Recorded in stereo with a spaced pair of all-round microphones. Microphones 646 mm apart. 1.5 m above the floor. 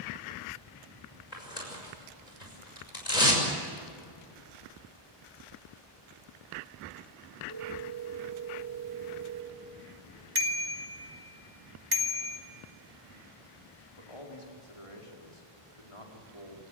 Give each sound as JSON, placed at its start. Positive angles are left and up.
{"t": 1.3, "sound": "tearing paper", "side_deg": 75, "distance_m": 6.0}
{"t": 7.5, "sound": "a phone ringing", "side_deg": 25, "distance_m": 2.0}
{"t": 10.3, "sound": "a bicycle bell", "side_deg": -35, "distance_m": 2.0}
{"t": 14.0, "sound": "a man speaking", "side_deg": 50, "distance_m": 4.5}